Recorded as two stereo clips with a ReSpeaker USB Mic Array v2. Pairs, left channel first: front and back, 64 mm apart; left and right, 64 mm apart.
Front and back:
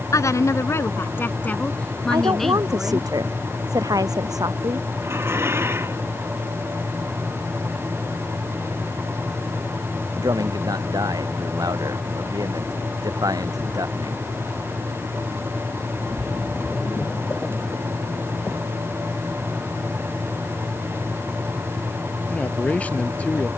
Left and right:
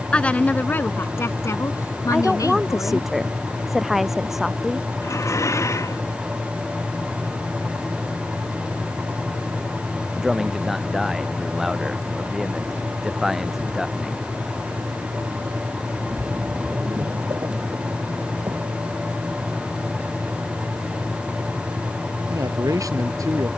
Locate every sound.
0.1 s a woman speaking: 20° left; by 3.1 s 95° left
2.1 s a woman speaking: 175° right
5.0 s dishes clattering: 130° left
10.2 s a man speaking: 175° right
15.9 s a splash: 65° right
22.3 s a man speaking: 70° right